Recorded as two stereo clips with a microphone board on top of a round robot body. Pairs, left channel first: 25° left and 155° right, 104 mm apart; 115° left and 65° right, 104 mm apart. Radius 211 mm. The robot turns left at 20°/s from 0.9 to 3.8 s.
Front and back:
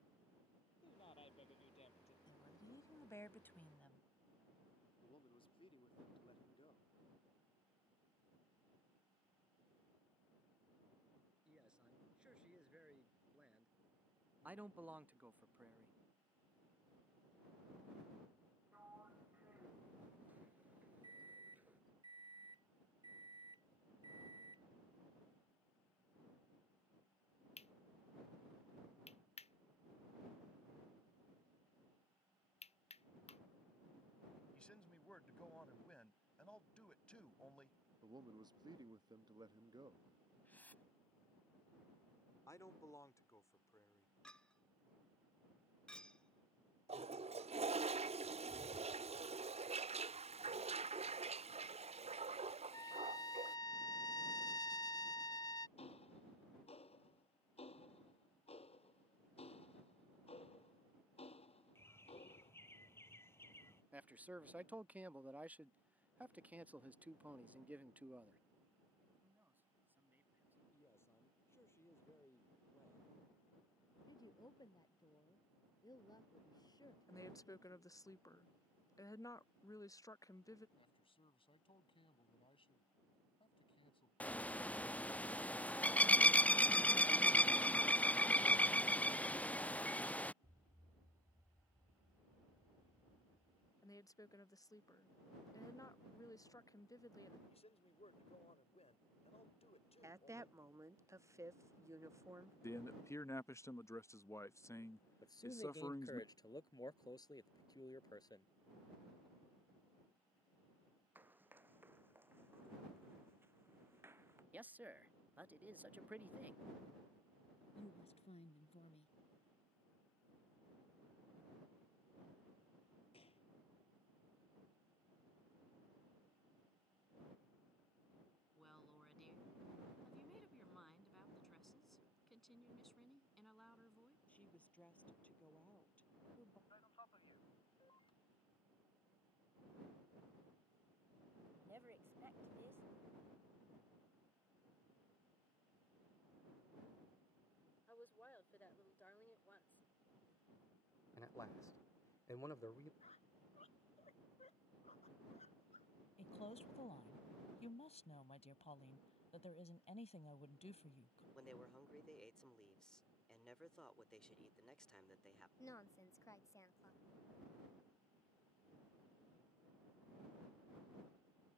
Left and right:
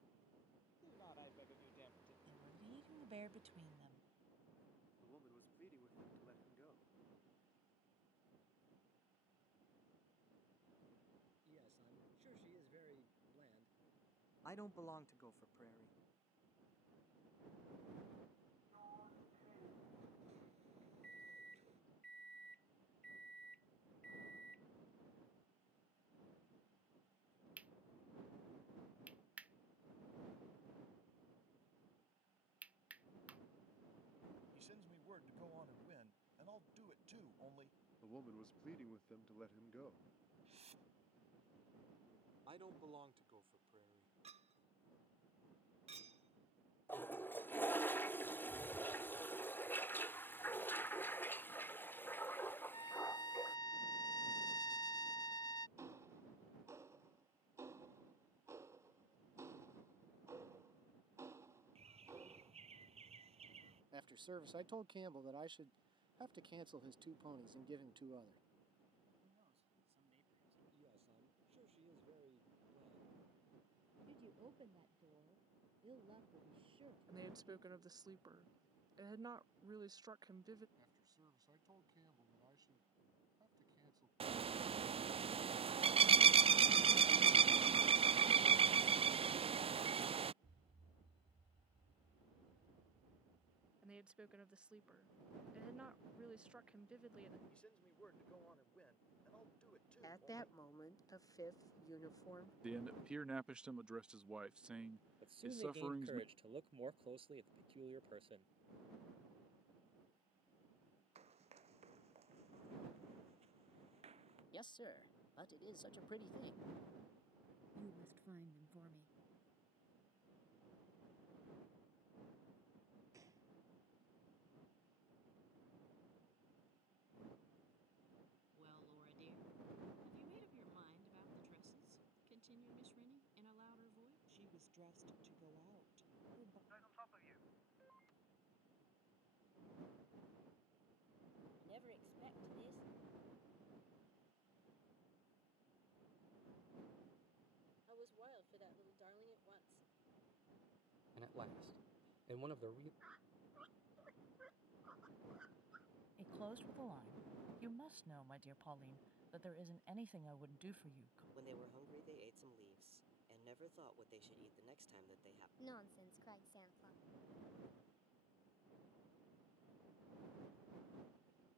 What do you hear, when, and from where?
0.8 s a man speaking: 60° left; by 2.2 s 35° left
2.3 s a woman speaking: 25° right; by 4.1 s 55° right
5.0 s a man speaking: 45° left
11.4 s a man speaking: 75° right
14.4 s a man speaking: 140° left
18.7 s a sliding door: 85° right
21.0 s a microwave: 170° right
27.6 s cutlery clinking: 10° left
34.5 s a man speaking: 60° right
38.0 s a man speaking: 170° right
40.5 s a whoosh: 55° right
42.5 s a man speaking: 40° right
44.2 s a clink: 60° right
46.9 s a toilet flushing: 175° right
52.7 s a trumpet: 70° left
55.8 s ticking: straight ahead
61.8 s a bird: 45° right
63.9 s a man speaking: 85° right
69.2 s a man speaking: 85° right
70.7 s a man speaking: 45° right
74.1 s a woman speaking: 30° right
77.1 s a woman speaking: 25° right
80.8 s a man speaking: 15° right
84.2 s a bird: 55° right
90.4 s an explosion: 50° right
93.8 s a woman speaking: 5° left
97.5 s a man speaking: 35° left
100.0 s a woman speaking: 155° left
102.6 s a man speaking: 5° left
105.2 s a man speaking: 30° right
111.2 s running footsteps: 85° right; by 114.4 s 90° right
114.5 s a man speaking: 130° left
117.8 s a woman speaking: 5° left
123.1 s a gunshot: 5° right
128.6 s a woman speaking: 65° right
134.3 s a woman speaking: 55° right
136.7 s a man speaking: 25° left
141.6 s a woman speaking: 90° right
147.9 s a woman speaking: 50° right
151.2 s a man speaking: 35° right
153.0 s a squeak: 15° left
156.2 s a woman speaking: 10° left
161.3 s a man speaking: 60° right
165.6 s a woman speaking: 75° left